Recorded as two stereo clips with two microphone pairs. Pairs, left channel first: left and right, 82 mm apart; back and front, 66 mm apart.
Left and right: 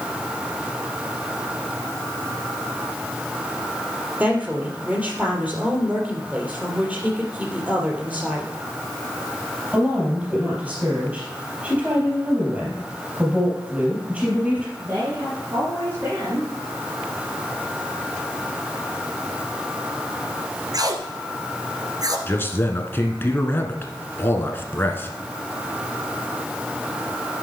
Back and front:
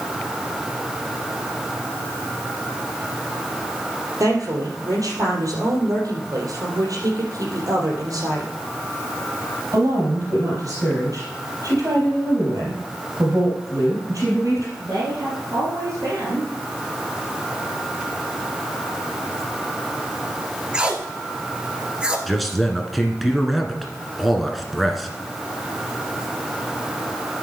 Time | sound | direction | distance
4.2 | a woman speaking | 20° right | 3 m
9.7 | a woman speaking | 20° right | 4 m
14.8 | a woman speaking | 25° right | 5.5 m
20.7 | tape being pulled | 75° right | 1.4 m
22.3 | a man speaking | 90° left | 1.3 m